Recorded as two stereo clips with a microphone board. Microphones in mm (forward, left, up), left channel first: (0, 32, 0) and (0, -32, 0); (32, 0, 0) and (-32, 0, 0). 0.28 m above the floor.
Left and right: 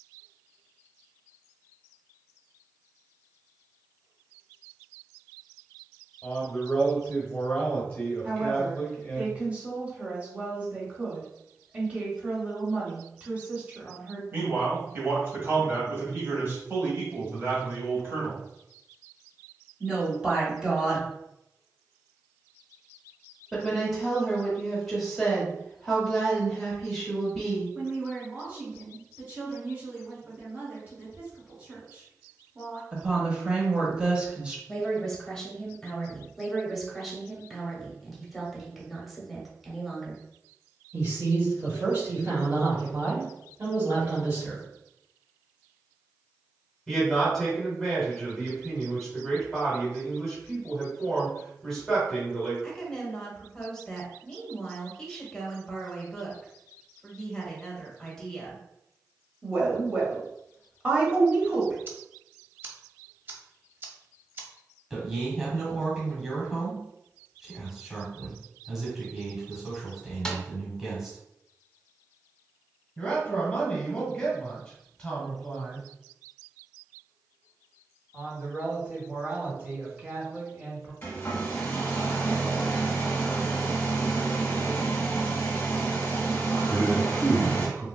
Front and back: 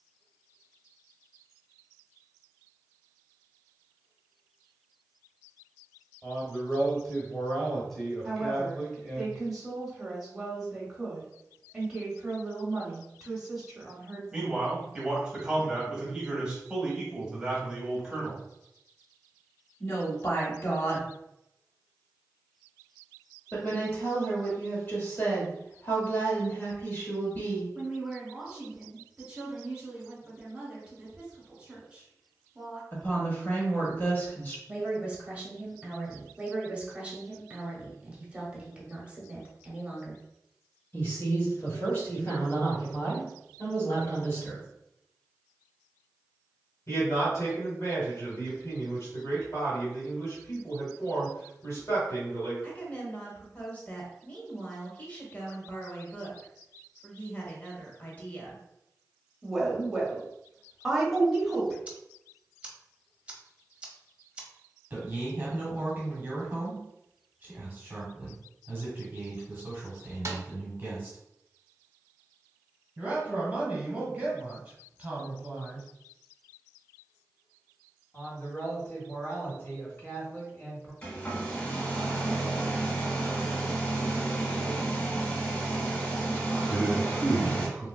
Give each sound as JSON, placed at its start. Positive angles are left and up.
{"t": 6.2, "sound": "a man speaking", "azimuth_deg": 70, "distance_m": 1.0}
{"t": 8.2, "sound": "a woman speaking", "azimuth_deg": -105, "distance_m": 0.9}
{"t": 14.3, "sound": "a man speaking", "azimuth_deg": -105, "distance_m": 1.8}
{"t": 19.8, "sound": "a woman speaking", "azimuth_deg": -20, "distance_m": 1.4}
{"t": 23.5, "sound": "a woman speaking", "azimuth_deg": 5, "distance_m": 1.4}
{"t": 27.8, "sound": "a woman speaking", "azimuth_deg": -125, "distance_m": 1.6}
{"t": 32.9, "sound": "a woman speaking", "azimuth_deg": -35, "distance_m": 1.0}
{"t": 34.7, "sound": "a woman speaking", "azimuth_deg": 160, "distance_m": 1.3}
{"t": 36.4, "sound": "a woman speaking", "azimuth_deg": -175, "distance_m": 0.9}
{"t": 40.9, "sound": "a man speaking", "azimuth_deg": -40, "distance_m": 1.9}
{"t": 46.9, "sound": "a man speaking", "azimuth_deg": 10, "distance_m": 1.5}
{"t": 52.6, "sound": "a woman speaking", "azimuth_deg": 25, "distance_m": 1.0}
{"t": 59.4, "sound": "a woman speaking", "azimuth_deg": -100, "distance_m": 1.0}
{"t": 61.9, "sound": "ticking", "azimuth_deg": -120, "distance_m": 0.6}
{"t": 64.9, "sound": "a man speaking", "azimuth_deg": -165, "distance_m": 1.1}
{"t": 70.2, "sound": "a snare drum", "azimuth_deg": 170, "distance_m": 0.6}
{"t": 73.0, "sound": "a man speaking", "azimuth_deg": 155, "distance_m": 1.4}
{"t": 78.1, "sound": "a man speaking", "azimuth_deg": -35, "distance_m": 2.0}
{"t": 81.0, "sound": "a hair dryer", "azimuth_deg": 55, "distance_m": 1.1}
{"t": 86.7, "sound": "a man speaking", "azimuth_deg": -95, "distance_m": 1.9}